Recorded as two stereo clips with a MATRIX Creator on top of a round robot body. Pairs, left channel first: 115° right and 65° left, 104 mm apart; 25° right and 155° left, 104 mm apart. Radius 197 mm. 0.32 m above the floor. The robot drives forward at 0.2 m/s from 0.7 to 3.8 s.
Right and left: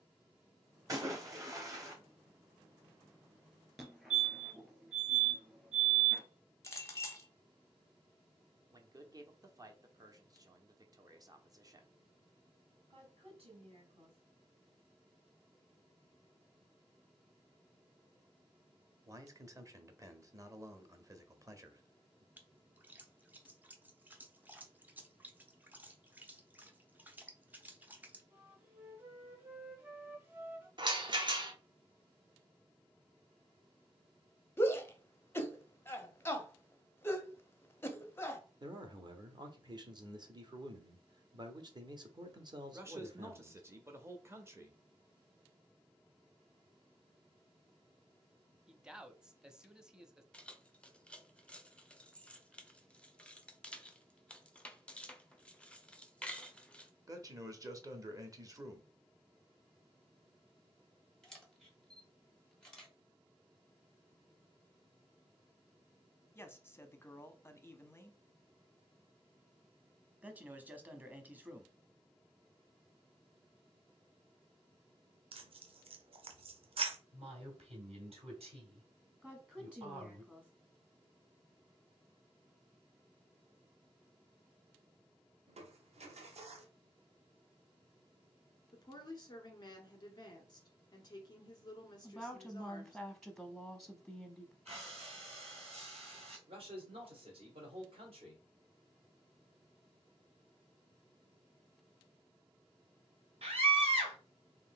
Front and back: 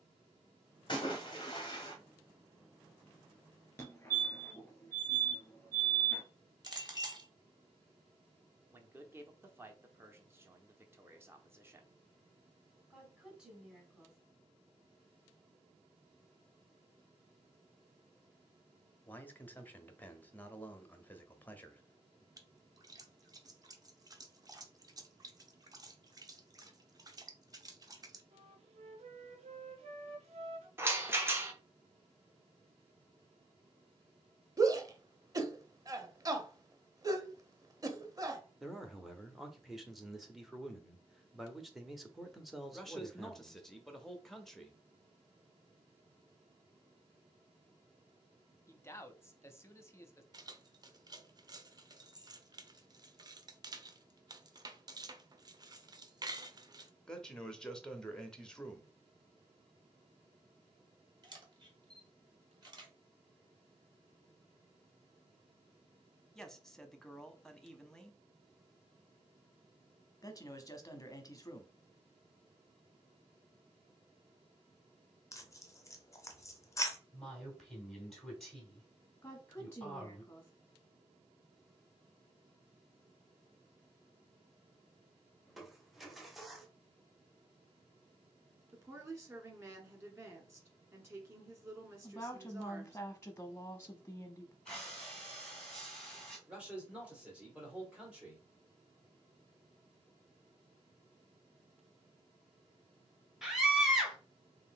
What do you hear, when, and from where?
0.9 s a splash: 15° left, 1.6 m
3.8 s a fire alarm: straight ahead, 1.9 m
6.6 s a clink: 170° right, 1.2 m
8.7 s a man speaking: 100° left, 1.0 m
12.9 s a woman speaking: 75° left, 2.5 m
19.1 s a man speaking: 40° left, 1.0 m
22.4 s a splash: 130° left, 1.0 m
28.3 s a flute: 140° left, 0.6 m
30.8 s a rattle: 95° left, 1.1 m
34.6 s a shout: 170° right, 1.0 m
38.6 s a man speaking: 70° left, 1.1 m
42.7 s a man speaking: 60° left, 0.9 m
48.7 s a man speaking: 5° right, 0.9 m
50.3 s keys jangling: 175° left, 0.8 m
57.1 s a man speaking: 55° left, 1.1 m
61.2 s a camera shutter: 165° left, 1.6 m
66.3 s a man speaking: 100° right, 0.9 m
70.2 s a man speaking: 5° left, 1.0 m
75.3 s tearing paper: 40° left, 0.7 m
77.1 s a woman speaking: 65° left, 2.5 m
79.2 s a woman speaking: straight ahead, 1.2 m
85.5 s crushing: 70° left, 0.8 m
88.7 s a woman speaking: 150° right, 1.6 m
92.0 s a woman speaking: 30° right, 0.9 m
94.7 s breathing: 60° left, 2.5 m
96.5 s a man speaking: 80° left, 1.9 m
103.4 s a scream: 70° left, 2.0 m